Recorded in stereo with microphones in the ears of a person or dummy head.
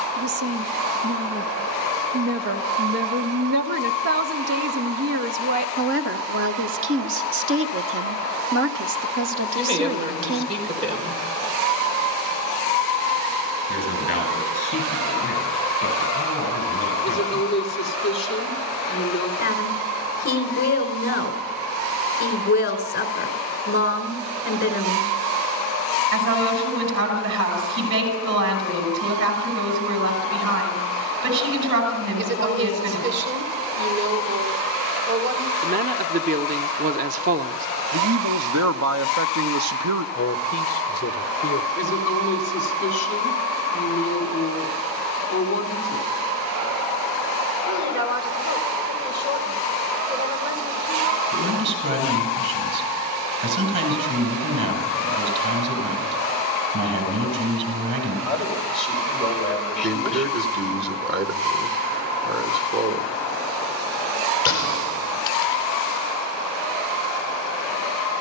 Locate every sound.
0.2 s a woman speaking: 50° right (ahead or behind), 1.5 m
5.8 s a woman speaking: 55° right (ahead or behind), 1.0 m
9.5 s a woman speaking: 25° right (ahead or behind), 5 m
13.7 s a man speaking: 45° left (ahead or behind), 9.5 m
17.0 s a woman speaking: 30° left (ahead or behind), 3.5 m
19.4 s a woman speaking: 50° left (ahead or behind), 4 m
26.1 s a woman speaking: 65° right (ahead or behind), 10 m
32.2 s a woman speaking: 60° right (ahead or behind), 2.5 m
35.6 s a woman speaking: 45° right (ahead or behind), 0.7 m
37.9 s a man speaking: 80° right, 0.8 m
40.1 s a man speaking: 45° left (ahead or behind), 1.2 m
41.8 s a woman speaking: 45° left (ahead or behind), 4 m
47.7 s a woman speaking: 20° right (ahead or behind), 3.5 m
51.3 s a man speaking: 60° right (ahead or behind), 8.5 m
58.2 s a man speaking: 5° left (ahead or behind), 6 m
59.8 s a man speaking: 50° right (ahead or behind), 1.6 m
64.5 s a gunshot: 25° left (ahead or behind), 6.5 m